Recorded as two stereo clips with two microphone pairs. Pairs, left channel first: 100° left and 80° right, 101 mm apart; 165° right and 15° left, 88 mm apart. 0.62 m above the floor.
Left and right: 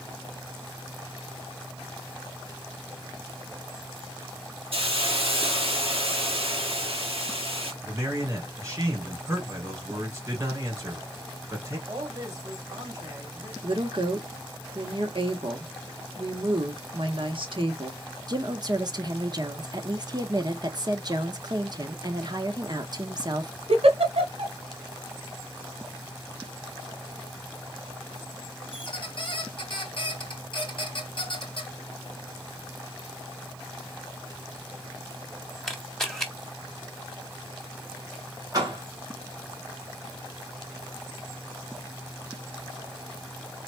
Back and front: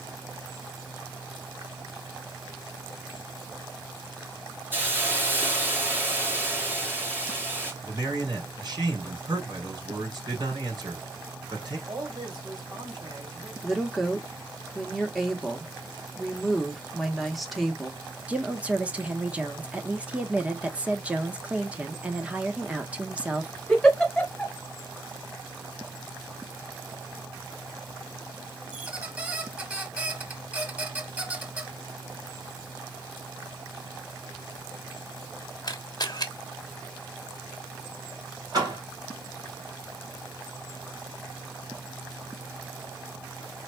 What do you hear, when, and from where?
4.7 s a hiss: 55° right, 2.5 m
7.8 s a man speaking: 20° right, 3.5 m
11.9 s a woman speaking: 25° right, 2.5 m
13.6 s a woman speaking: 80° right, 1.2 m
18.3 s a woman speaking: 60° right, 0.9 m
23.7 s a giggle: 85° right, 1.6 m
28.7 s a squeak: 85° left, 1.1 m
35.6 s a camera shutter: 175° right, 1.1 m
38.5 s a door slam: 25° right, 3 m